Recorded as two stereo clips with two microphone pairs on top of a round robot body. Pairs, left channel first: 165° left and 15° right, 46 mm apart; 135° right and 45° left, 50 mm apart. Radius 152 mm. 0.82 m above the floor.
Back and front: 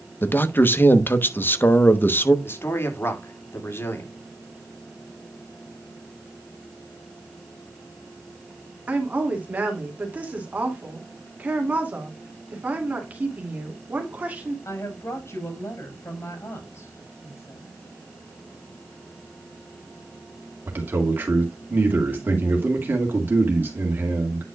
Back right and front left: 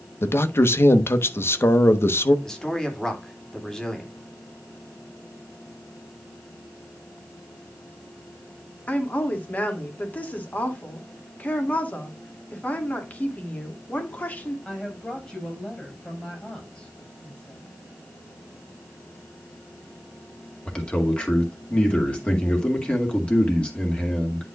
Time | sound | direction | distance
0.2 | a man speaking | 165° right | 1.2 m
2.5 | a man speaking | 150° left | 2.5 m
8.9 | a woman speaking | 75° right | 2.5 m
14.7 | a woman speaking | 160° left | 5 m
20.7 | a man speaking | 65° right | 2.5 m